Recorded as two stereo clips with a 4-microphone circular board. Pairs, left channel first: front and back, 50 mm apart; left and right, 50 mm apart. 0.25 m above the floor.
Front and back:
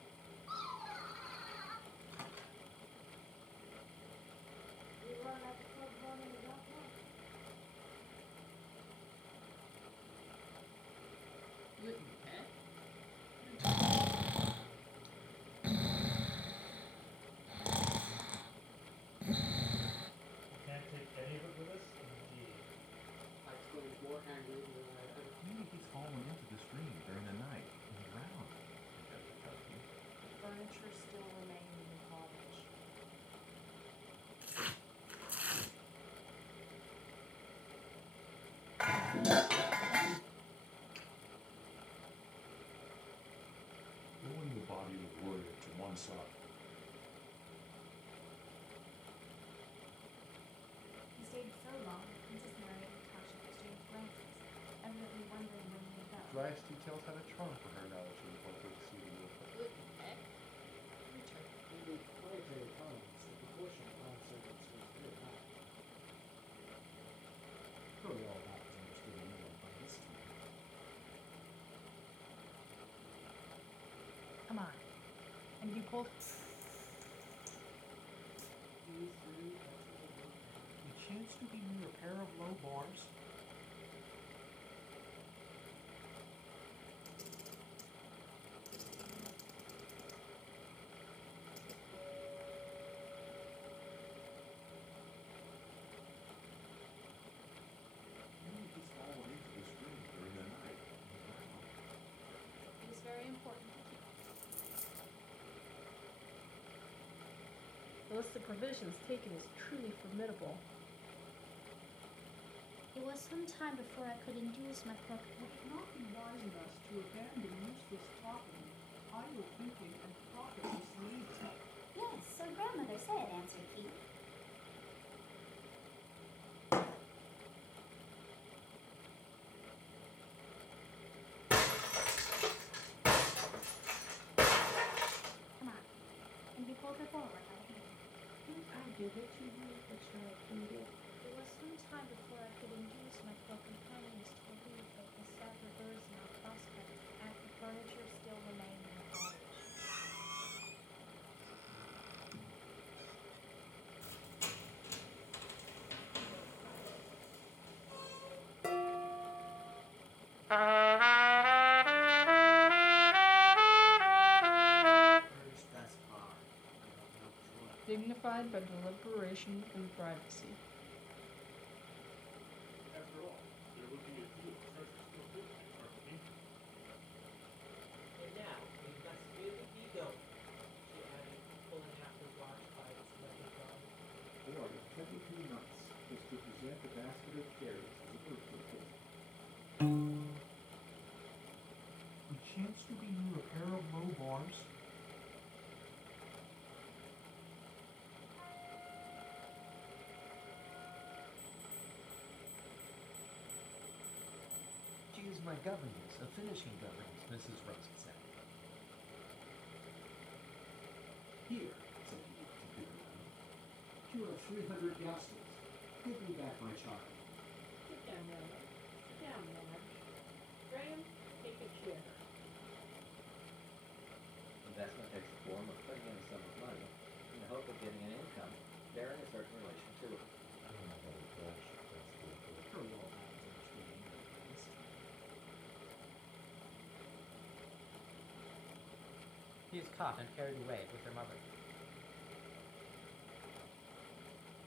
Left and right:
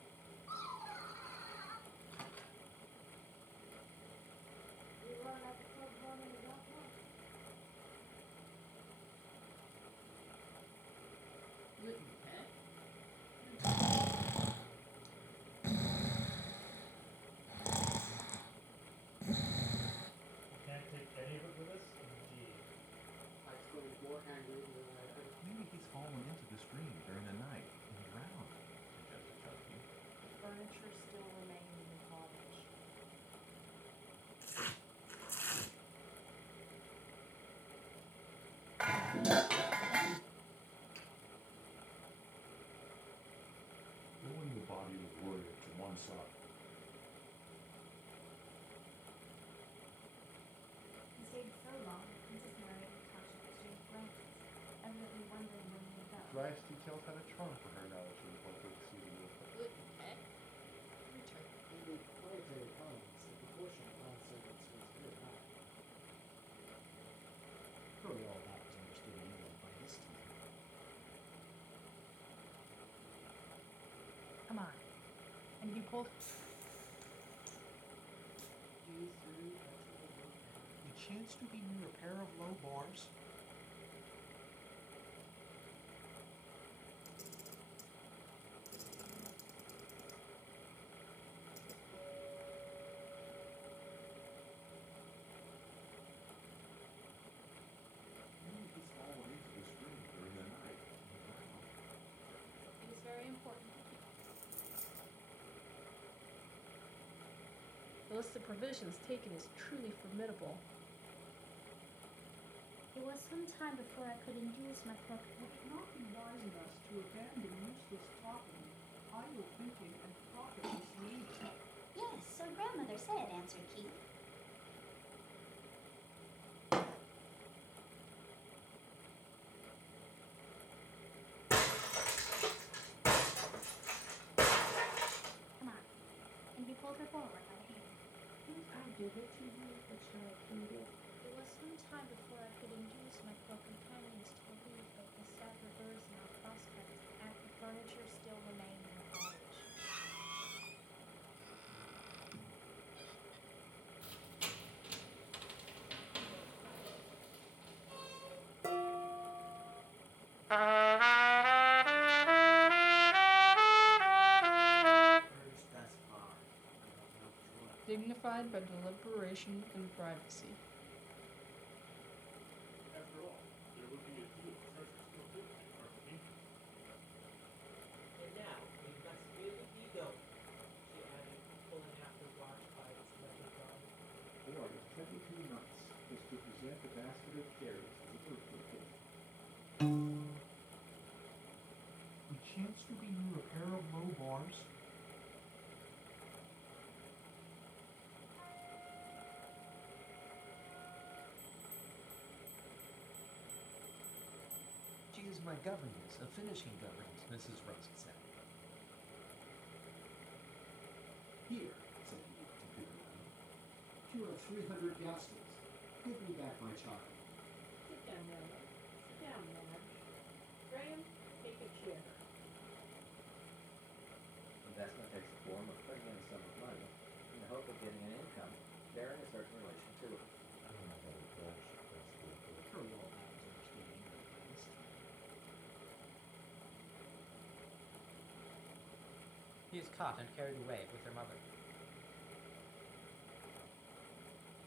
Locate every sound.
0.5 s laughter: 105° left, 3.5 m; by 1.8 s 85° left, 3 m
1.9 s a microwave: 135° left, 1.5 m
5.0 s a woman speaking: 120° left, 6 m
11.8 s a woman speaking: 90° left, 5 m
13.6 s snoring: 120° left, 0.6 m
20.5 s a man speaking: 135° left, 7 m
23.4 s a man speaking: 115° left, 5 m
25.4 s a man speaking: 150° left, 1.1 m
30.2 s a woman speaking: 110° right, 1.8 m
34.4 s tearing paper: 125° left, 0.8 m
38.8 s dishes clattering: 135° right, 0.6 m
40.9 s a finger snap: 105° left, 5 m
44.2 s a man speaking: 105° left, 1.5 m
51.2 s a woman speaking: 100° left, 1.7 m
56.2 s a man speaking: 110° left, 1.4 m
59.5 s a woman speaking: 135° left, 1.0 m
61.7 s a man speaking: 140° left, 5.5 m
68.0 s a man speaking: 160° right, 2 m
74.5 s a woman speaking: 55° left, 1.2 m
76.2 s frying: 160° left, 4 m
78.8 s a man speaking: 160° left, 3 m
80.8 s a man speaking: 165° left, 1.2 m
87.0 s a camera shutter: 70° left, 1.0 m
91.9 s a guitar: 125° left, 6 m
98.4 s a man speaking: 110° left, 5.5 m
102.8 s a woman speaking: 75° right, 1.3 m
104.2 s a dropped coin: 80° right, 1.9 m
108.1 s a woman speaking: 25° right, 1.0 m
113.0 s a woman speaking: 80° left, 1.3 m
115.4 s a woman speaking: 80° right, 2.5 m
120.6 s a clink: 170° left, 2.5 m
122.0 s a woman speaking: 20° left, 1.8 m
126.7 s hammering: 15° right, 0.9 m
131.5 s breaking glass: 115° left, 6 m
135.6 s a woman speaking: 30° right, 1.8 m
138.5 s a woman speaking: 115° left, 4.5 m
141.2 s a woman speaking: 40° right, 1.2 m
147.4 s a woman speaking: 15° right, 1.2 m
149.1 s a squeak: 150° right, 0.5 m
154.0 s a squeak: 30° right, 1.1 m
158.6 s dishes clattering: 100° right, 3 m
160.5 s a trumpet: straight behind, 0.6 m
165.3 s a man speaking: 90° right, 2.5 m
167.9 s a woman speaking: 10° left, 0.9 m
172.9 s a man speaking: 125° left, 6 m
178.2 s a woman speaking: 130° left, 6.5 m
184.4 s a man speaking: 140° left, 5 m
189.8 s a piano: 165° left, 0.7 m
192.3 s a man speaking: 45° left, 2 m
198.3 s a flute: 130° left, 6.5 m
201.4 s a bell: 75° right, 3 m
205.1 s a man speaking: 155° left, 1.4 m
211.5 s a man speaking: 125° right, 5 m
217.9 s a woman speaking: 130° left, 5 m
224.7 s a man speaking: 110° left, 5.5 m
230.7 s a man speaking: 100° left, 6 m
232.7 s a man speaking: 150° left, 2 m
239.7 s a man speaking: 155° right, 1.1 m